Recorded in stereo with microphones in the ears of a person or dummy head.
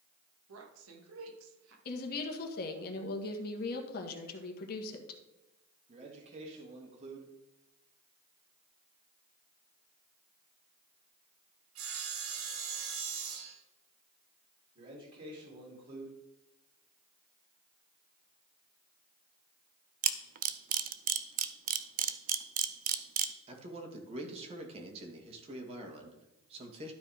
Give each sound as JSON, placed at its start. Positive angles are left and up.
{"t": 0.5, "sound": "a woman speaking", "side_deg": -80, "distance_m": 2.0}
{"t": 1.9, "sound": "a woman speaking", "side_deg": 50, "distance_m": 1.8}
{"t": 5.9, "sound": "a man speaking", "side_deg": -40, "distance_m": 1.7}
{"t": 11.8, "sound": "sawing", "side_deg": -85, "distance_m": 2.5}
{"t": 14.8, "sound": "a man speaking", "side_deg": -45, "distance_m": 3.0}
{"t": 20.0, "sound": "a camera shutter", "side_deg": -45, "distance_m": 0.5}
{"t": 23.5, "sound": "a man speaking", "side_deg": -35, "distance_m": 2.0}